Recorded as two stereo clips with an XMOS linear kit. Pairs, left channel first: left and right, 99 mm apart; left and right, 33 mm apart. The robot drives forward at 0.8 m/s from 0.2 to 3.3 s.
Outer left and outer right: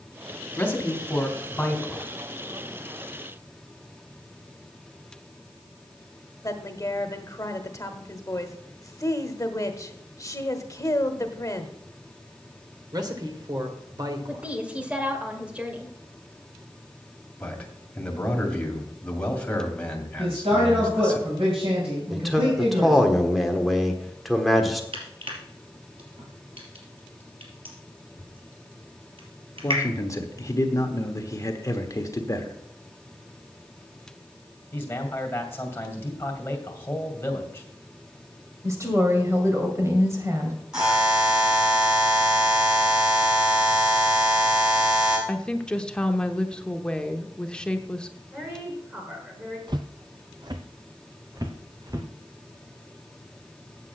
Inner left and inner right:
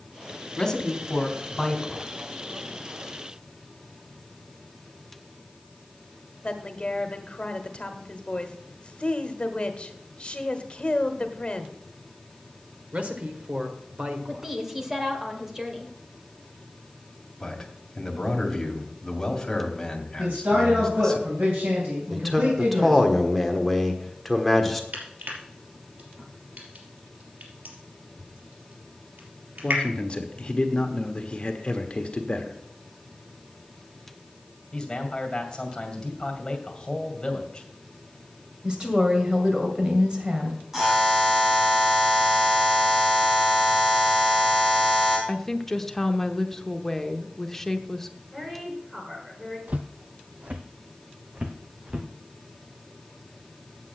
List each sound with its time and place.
0.6 s a man speaking: 15° left (ahead or behind), 1.4 m; by 2.1 s 10° left (ahead or behind), 2 m
6.4 s a woman speaking: 35° left (ahead or behind), 1.2 m
12.9 s a man speaking: 45° right (ahead or behind), 1.8 m
14.3 s a woman speaking: 15° right (ahead or behind), 1.7 m
17.4 s a man speaking: 10° left (ahead or behind), 2 m
20.2 s a man speaking: 70° right (ahead or behind), 3 m
22.1 s a man speaking: centre (ahead or behind), 1.3 m
24.9 s crushing: 65° right (ahead or behind), 3 m
29.6 s a man speaking: 30° left (ahead or behind), 1.2 m
34.7 s a man speaking: 20° left (ahead or behind), 2.5 m
38.6 s a woman speaking: 30° right (ahead or behind), 2.5 m
40.7 s a buzzer: 10° right (ahead or behind), 5.5 m
45.3 s a woman speaking: 10° left (ahead or behind), 0.8 m
48.3 s a woman speaking: 20° right (ahead or behind), 5.5 m
49.7 s footsteps: 50° right (ahead or behind), 0.6 m; by 52.1 s 35° right (ahead or behind), 1.6 m